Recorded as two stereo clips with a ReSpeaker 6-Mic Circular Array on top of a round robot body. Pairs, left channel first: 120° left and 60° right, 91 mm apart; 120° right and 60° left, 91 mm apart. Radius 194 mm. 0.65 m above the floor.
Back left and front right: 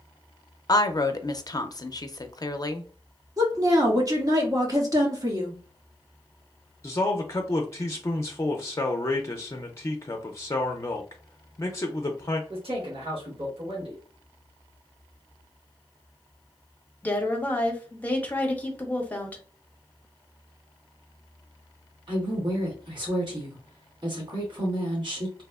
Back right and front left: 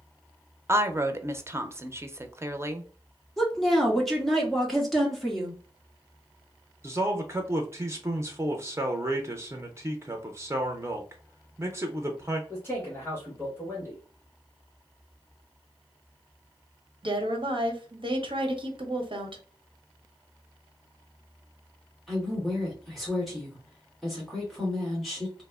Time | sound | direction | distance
0.7 | a woman speaking | 110° left | 0.7 m
3.4 | a woman speaking | 30° right | 1.4 m
6.8 | a man speaking | 95° left | 0.7 m
12.5 | a man speaking | 55° right | 1.4 m
17.0 | a woman speaking | 50° left | 1.0 m
22.1 | a woman speaking | 30° right | 1.4 m